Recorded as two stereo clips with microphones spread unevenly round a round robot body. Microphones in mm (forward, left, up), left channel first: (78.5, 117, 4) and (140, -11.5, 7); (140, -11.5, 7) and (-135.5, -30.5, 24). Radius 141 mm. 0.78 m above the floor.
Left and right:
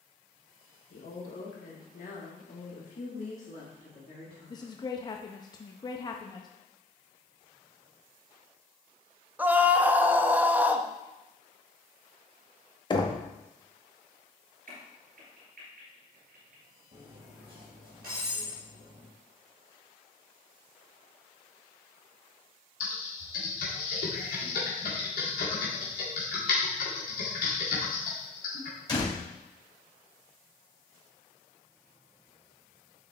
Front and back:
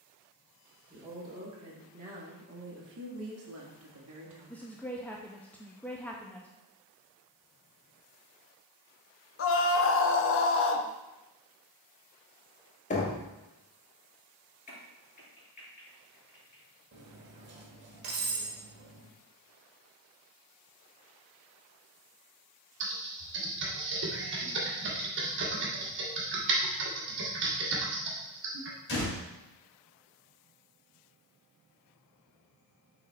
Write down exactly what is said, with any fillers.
The old oak had now only a few leaves left at the very top. This is great happiness to me, great happiness.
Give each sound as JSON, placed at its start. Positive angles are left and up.
{"t": 0.9, "sound": "a woman speaking", "azimuth_deg": 105, "distance_m": 2.0}
{"t": 4.5, "sound": "a woman speaking", "azimuth_deg": 80, "distance_m": 0.6}
{"t": 9.4, "sound": "a scream", "azimuth_deg": 10, "distance_m": 0.7}
{"t": 12.9, "sound": "knocking", "azimuth_deg": 65, "distance_m": 1.0}
{"t": 14.7, "sound": "a crack", "azimuth_deg": -60, "distance_m": 3.0}
{"t": 16.9, "sound": "cutlery clinking", "azimuth_deg": -125, "distance_m": 1.6}
{"t": 22.8, "sound": "typing on a keyboard", "azimuth_deg": 135, "distance_m": 1.7}
{"t": 28.9, "sound": "a door slam", "azimuth_deg": 55, "distance_m": 2.5}